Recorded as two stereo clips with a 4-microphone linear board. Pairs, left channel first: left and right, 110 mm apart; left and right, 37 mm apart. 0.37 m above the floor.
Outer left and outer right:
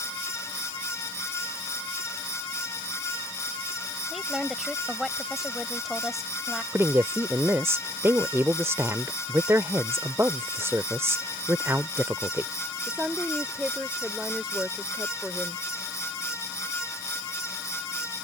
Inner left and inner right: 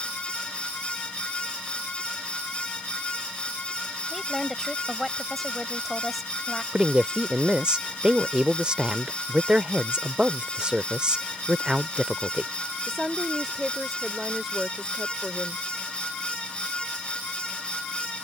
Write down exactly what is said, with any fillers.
We've learned the truth of what Professor Woodley told us. La Putting their feet in this, they were able to stand with their heads above the surface without difficulty. The Sunday newspaper's headliner's work is cut for him.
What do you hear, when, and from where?
4.1 s a woman speaking: centre (ahead or behind)
6.7 s a man speaking: 25° right (ahead or behind)
12.9 s a woman speaking: 15° right (ahead or behind)